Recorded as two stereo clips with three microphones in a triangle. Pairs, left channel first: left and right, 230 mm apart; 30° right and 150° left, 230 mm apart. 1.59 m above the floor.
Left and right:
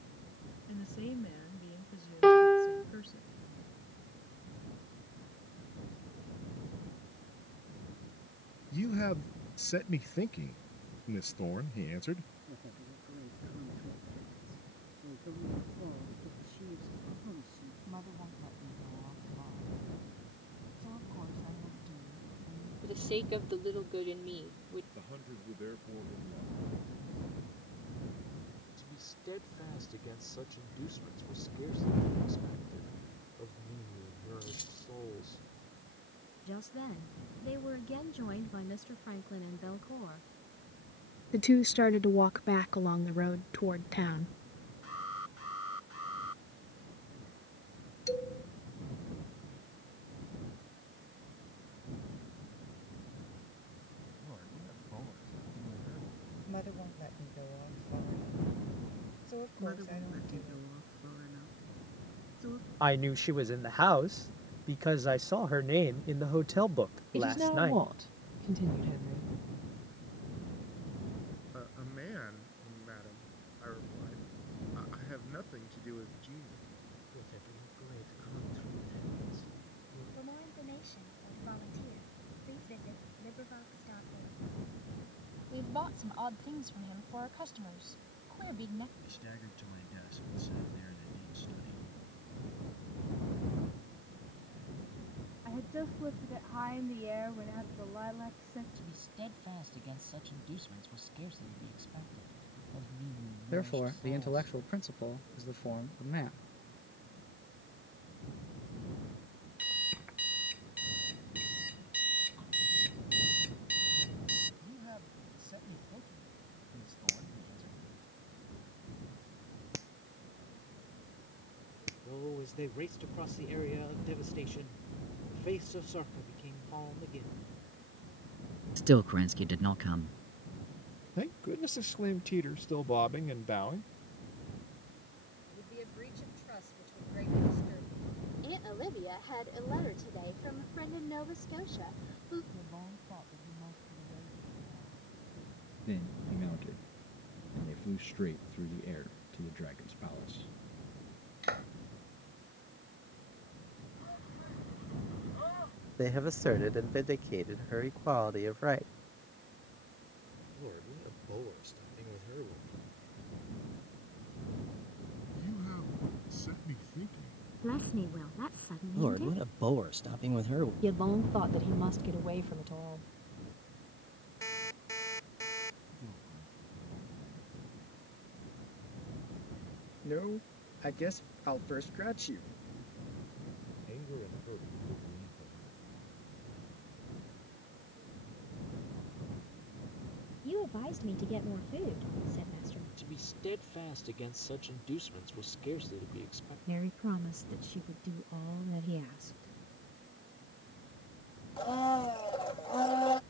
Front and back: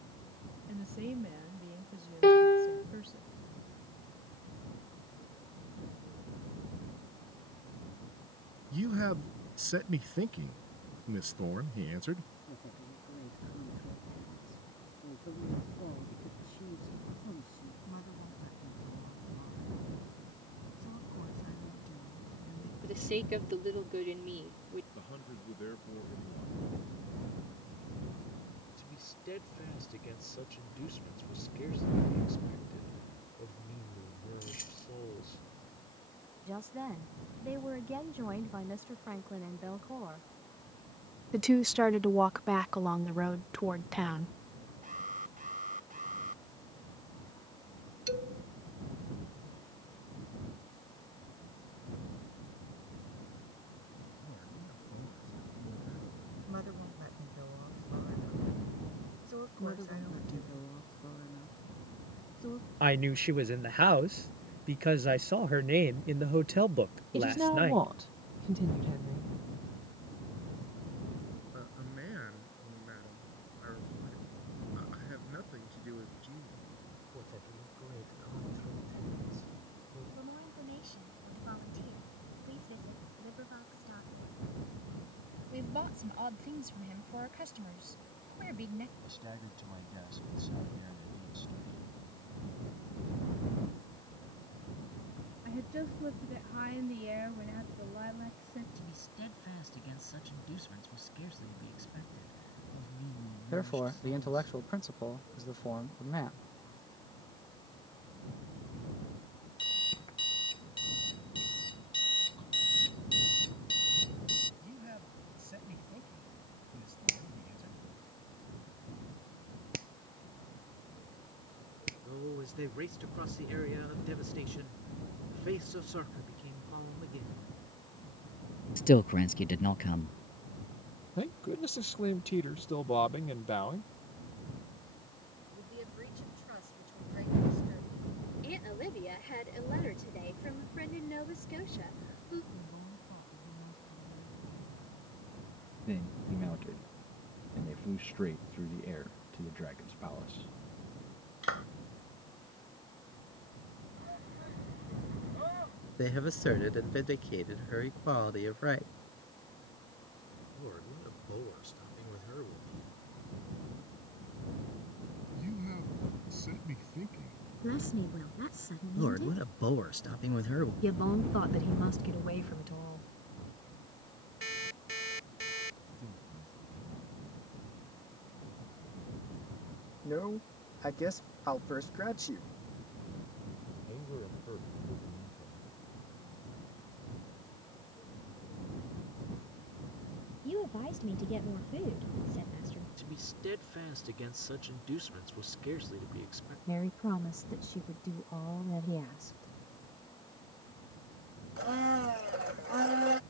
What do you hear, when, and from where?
0.7 s a woman speaking: 105° left
2.2 s a piano: straight ahead
8.7 s a man speaking: 130° left
12.5 s a woman speaking: 65° right
17.9 s a woman speaking: 20° right
22.8 s a woman speaking: 155° right
24.9 s a man speaking: 50° right
28.8 s a man speaking: 15° left
34.4 s keys jangling: 20° left
36.5 s a woman speaking: 70° left
41.3 s a woman speaking: 60° left
44.8 s an alarm: 95° left
48.1 s a man speaking: 165° left
54.2 s a man speaking: 5° right
56.5 s a woman speaking: 140° left
59.6 s a woman speaking: 100° right
62.8 s a woman speaking: 160° right
67.1 s a woman speaking: 140° right
71.5 s a man speaking: straight behind
77.1 s a woman speaking: 75° left
80.2 s a woman speaking: 130° left
85.5 s a woman speaking: 160° right
89.0 s a man speaking: 80° left
95.5 s a woman speaking: 170° right
98.8 s a man speaking: 20° right
103.5 s a man speaking: 45° left
109.6 s an alarm clock: 15° right
114.6 s a man speaking: 160° right
117.1 s a finger snap: 165° right
122.0 s a man speaking: 145° left
128.8 s a man speaking: 85° right
131.2 s a man speaking: 35° left
135.5 s a woman speaking: 130° left
138.4 s a woman speaking: 20° left
142.5 s a woman speaking: 20° right
145.8 s a man speaking: 55° left
151.4 s a clap: 45° right
154.0 s a shout: 115° left
156.0 s a man speaking: 10° right
160.6 s a man speaking: 45° right
165.3 s a man speaking: 105° left
167.6 s a woman speaking: 5° left
169.0 s a man speaking: 25° right
170.8 s a woman speaking: 25° right
174.4 s an alarm clock: 165° left
175.9 s a man speaking: 150° right
180.0 s a man speaking: 45° left
183.9 s a man speaking: 35° left
190.4 s a woman speaking: 30° left
193.0 s a man speaking: 150° left
196.7 s a woman speaking: 105° right
201.6 s a blender: 155° left